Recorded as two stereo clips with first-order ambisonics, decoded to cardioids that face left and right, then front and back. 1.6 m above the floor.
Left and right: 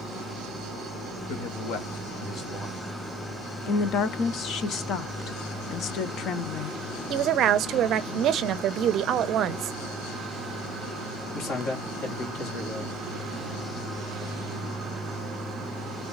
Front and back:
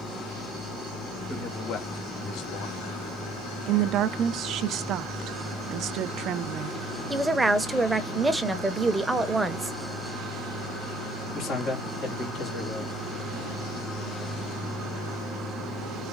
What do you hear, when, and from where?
1.3 s a man speaking: 80° left, 1.3 m; by 3.0 s 5° left, 2 m
3.7 s a woman speaking: 140° left, 0.6 m
7.1 s a woman speaking: 100° right, 0.6 m
11.3 s a man speaking: 55° left, 2.5 m